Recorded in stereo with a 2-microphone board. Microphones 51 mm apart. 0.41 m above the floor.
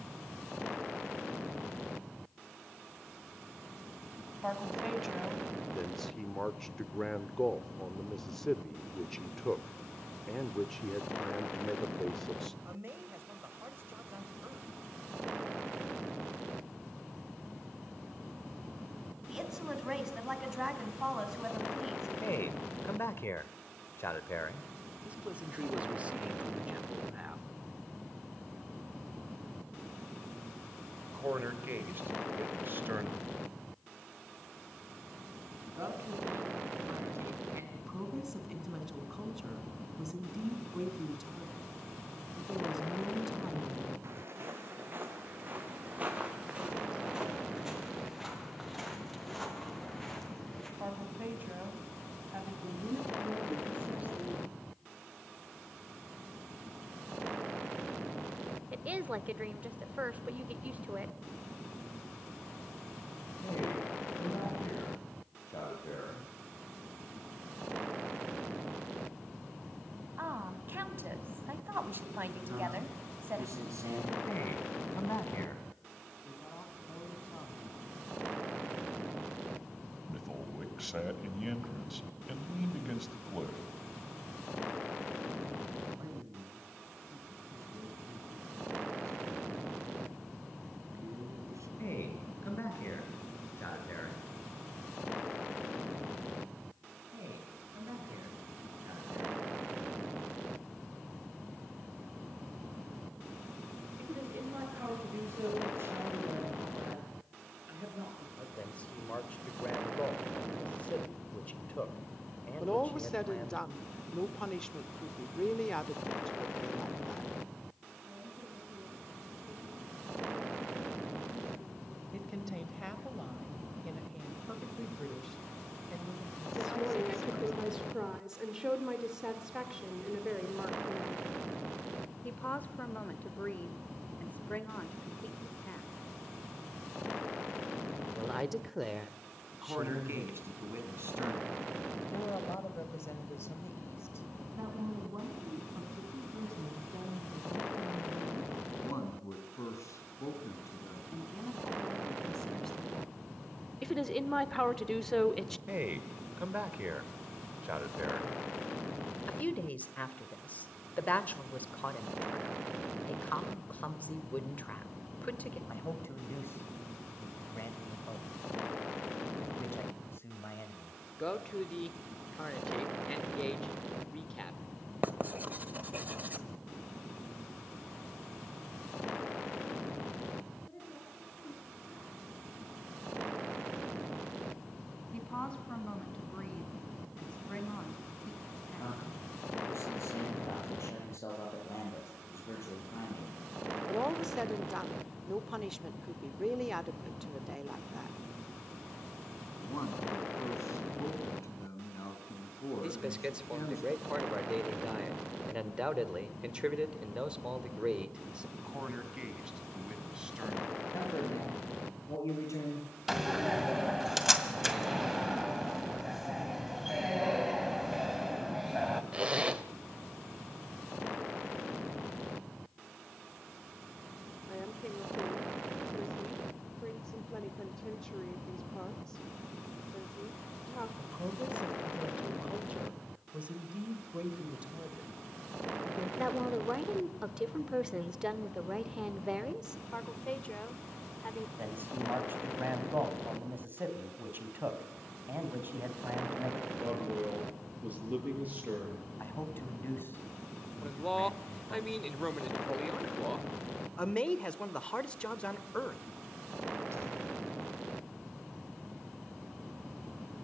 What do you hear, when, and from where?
4.4 s a woman speaking: 5° left (ahead or behind), 2.5 m; by 5.5 s 10° right (ahead or behind), 2.5 m
5.8 s a man speaking: 10° left (ahead or behind), 0.8 m
12.7 s a man speaking: 45° right (ahead or behind), 1.8 m
19.3 s a woman speaking: 10° right (ahead or behind), 4 m
22.2 s a man speaking: 50° left (ahead or behind), 1.2 m
25.0 s a man speaking: 25° right (ahead or behind), 0.8 m
31.1 s a man speaking: 45° right (ahead or behind), 1.9 m
35.8 s a man speaking: 60° right (ahead or behind), 3 m
37.7 s a woman speaking: 5° right (ahead or behind), 3.5 m
44.0 s footsteps: 55° right (ahead or behind), 6 m; by 50.7 s 15° left (ahead or behind), 9.5 m
50.8 s a woman speaking: 35° right (ahead or behind), 3 m
52.6 s a woman speaking: 30° right (ahead or behind), 6 m
58.7 s a woman speaking: 30° right (ahead or behind), 1.0 m
63.4 s a man speaking: 80° left, 9.5 m
70.2 s a woman speaking: 45° right (ahead or behind), 2.5 m
72.5 s a man speaking: 80° right, 9 m
74.3 s a man speaking: 50° left (ahead or behind), 3 m
76.2 s a man speaking: 30° left (ahead or behind), 3 m
80.1 s a man speaking: centre (ahead or behind), 2.5 m
85.9 s a man speaking: 75° right (ahead or behind), 3.5 m
91.8 s a man speaking: 50° left (ahead or behind), 6.5 m
97.1 s a man speaking: 70° right (ahead or behind), 7.5 m
104.0 s a woman speaking: 50° right (ahead or behind), 7 m
108.6 s a man speaking: 25° left (ahead or behind), 1.8 m
112.6 s a woman speaking: 15° left (ahead or behind), 0.9 m
118.0 s a woman speaking: 75° right (ahead or behind), 4.5 m
122.1 s a woman speaking: 5° left (ahead or behind), 2.5 m
126.5 s a woman speaking: 15° right (ahead or behind), 1.5 m
132.2 s a woman speaking: 35° left (ahead or behind), 1.1 m
138.1 s a woman speaking: 5° right (ahead or behind), 1.2 m
139.5 s a man speaking: 55° right (ahead or behind), 3.5 m
142.1 s a woman speaking: 55° left (ahead or behind), 1.9 m
144.5 s a woman speaking: 65° right (ahead or behind), 4 m
148.7 s a man speaking: 75° left (ahead or behind), 4 m
151.1 s a woman speaking: 10° left (ahead or behind), 4 m
153.8 s a woman speaking: 5° left (ahead or behind), 0.9 m
155.7 s a man speaking: 30° right (ahead or behind), 1.7 m
159.3 s a woman speaking: 30° left (ahead or behind), 1.5 m
165.7 s a man speaking: 50° left (ahead or behind), 1.8 m
171.2 s a man speaking: 15° left (ahead or behind), 1.1 m
175.0 s writing: 35° right (ahead or behind), 1.3 m
180.7 s a woman speaking: 45° left (ahead or behind), 6.5 m
185.1 s a woman speaking: 20° left (ahead or behind), 3.5 m
188.8 s a man speaking: 60° left (ahead or behind), 9.5 m
193.9 s a woman speaking: 10° right (ahead or behind), 0.8 m
199.5 s a man speaking: 70° left (ahead or behind), 4.5 m
202.8 s a man speaking: 20° right (ahead or behind), 1.6 m
208.6 s a man speaking: 15° right (ahead or behind), 2.5 m
210.9 s a man speaking: 75° left (ahead or behind), 9 m
213.1 s a door slam: 5° right (ahead or behind), 2 m
219.1 s a zipper: 20° right (ahead or behind), 1.6 m
224.5 s a woman speaking: 15° left (ahead or behind), 0.9 m
231.0 s a woman speaking: 25° right (ahead or behind), 2 m
236.2 s a woman speaking: 15° right (ahead or behind), 1.2 m
239.9 s a woman speaking: 25° left (ahead or behind), 1.0 m
241.6 s a man speaking: 40° right (ahead or behind), 3.5 m
246.7 s a man speaking: 35° right (ahead or behind), 9 m
249.2 s a man speaking: 45° left (ahead or behind), 3 m
250.8 s a man speaking: 5° left (ahead or behind), 1.0 m
254.0 s a man speaking: 20° left (ahead or behind), 1.2 m
256.9 s a door slam: 60° right (ahead or behind), 9.5 m